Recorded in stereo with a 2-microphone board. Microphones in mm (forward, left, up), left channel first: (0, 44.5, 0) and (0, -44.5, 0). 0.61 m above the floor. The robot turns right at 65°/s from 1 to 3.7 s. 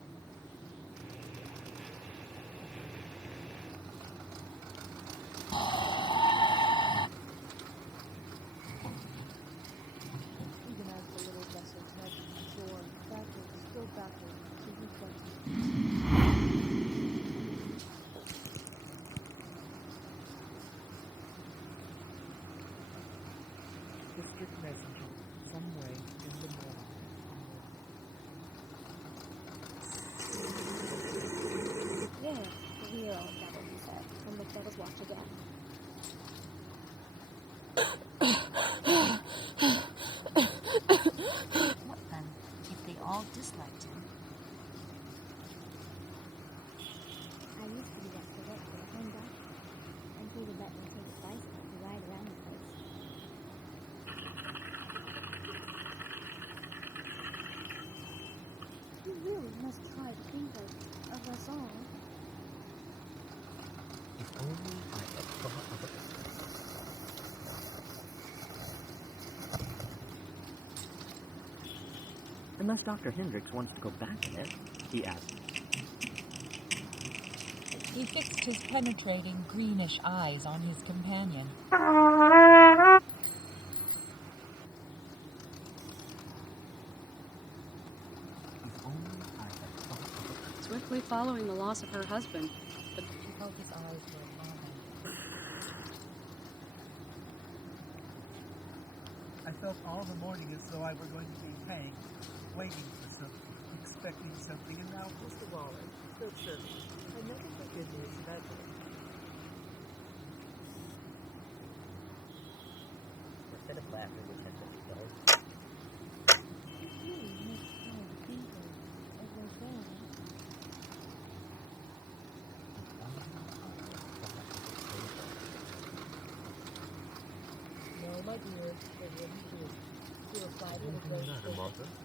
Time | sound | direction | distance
5.5 | a shout | 60° left (ahead or behind) | ?
8.6 | a drawer | 75° left (ahead or behind) | ?
10.7 | a woman speaking | 40° right (ahead or behind) | ?
15.5 | a whoosh | 10° left (ahead or behind) | ?
18.3 | crushing | 30° left (ahead or behind) | ?
24.2 | a woman speaking | 20° left (ahead or behind) | ?
29.8 | a running tap | 35° right (ahead or behind) | ?
32.2 | a woman speaking | 45° right (ahead or behind) | ?
37.8 | breathing | 65° right (ahead or behind) | ?
41.9 | a woman speaking | centre (ahead or behind) | ?
47.6 | a woman speaking | 25° left (ahead or behind) | ?
54.1 | typing on a keyboard | 20° right (ahead or behind) | ?
59.0 | a woman speaking | 40° right (ahead or behind) | ?
64.2 | a man speaking | 5° right (ahead or behind) | ?
66.0 | crumpling | 45° right (ahead or behind) | ?
72.6 | a man speaking | 20° left (ahead or behind) | ?
74.2 | typing on a keyboard | 5° right (ahead or behind) | ?
78.0 | a woman speaking | 75° right (ahead or behind) | ?
81.7 | a trumpet | 30° left (ahead or behind) | ?
83.1 | a bicycle bell | 60° right (ahead or behind) | ?
88.6 | a man speaking | 25° left (ahead or behind) | ?
90.6 | a woman speaking | 5° right (ahead or behind) | ?
93.2 | a woman speaking | 75° right (ahead or behind) | ?
95.0 | an explosion | 30° right (ahead or behind) | ?
99.5 | a man speaking | 30° left (ahead or behind) | ?
105.2 | a woman speaking | 30° left (ahead or behind) | ?
113.5 | a man speaking | 30° left (ahead or behind) | ?
115.3 | ticking | 35° left (ahead or behind) | ?
116.8 | a woman speaking | 65° left (ahead or behind) | ?
122.8 | a man speaking | 50° left (ahead or behind) | ?
128.0 | a woman speaking | 75° left (ahead or behind) | ?
130.7 | a man speaking | 15° left (ahead or behind) | ?